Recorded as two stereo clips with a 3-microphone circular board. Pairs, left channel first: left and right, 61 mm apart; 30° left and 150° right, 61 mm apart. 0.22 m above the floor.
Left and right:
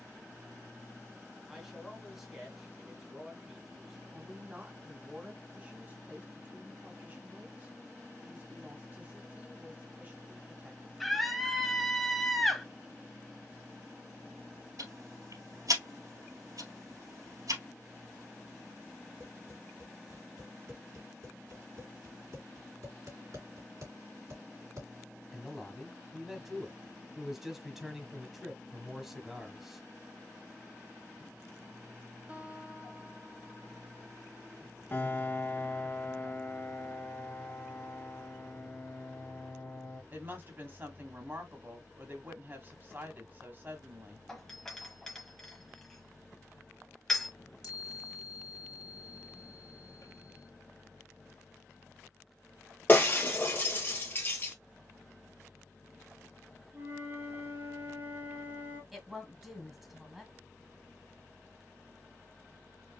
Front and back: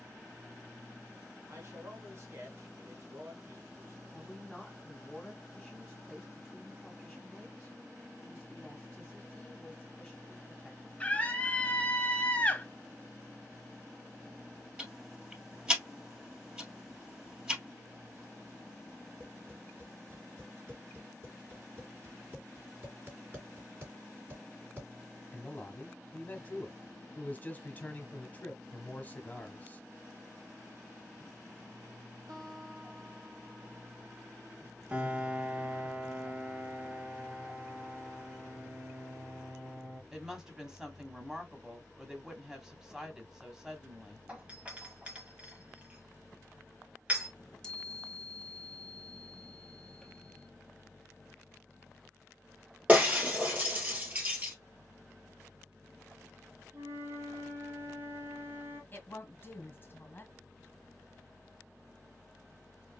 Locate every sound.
1.5 s a man speaking: 175° right, 2 m
4.1 s a woman speaking: 65° right, 1.4 m
11.0 s a scream: 5° left, 1.2 m
14.8 s ticking: 75° right, 2 m
19.2 s tapping: 100° right, 2.5 m
25.3 s a man speaking: 10° right, 1.2 m
32.3 s a guitar: 160° right, 1.3 m
34.9 s a piano: 145° left, 0.7 m
40.1 s a woman speaking: 75° right, 1.5 m
44.3 s a doorbell: 165° left, 1.5 m
47.4 s a chime: 110° left, 1.4 m
52.9 s breaking glass: 145° left, 1.7 m
56.7 s a flute: 125° right, 1.9 m
58.9 s a woman speaking: straight ahead, 1.6 m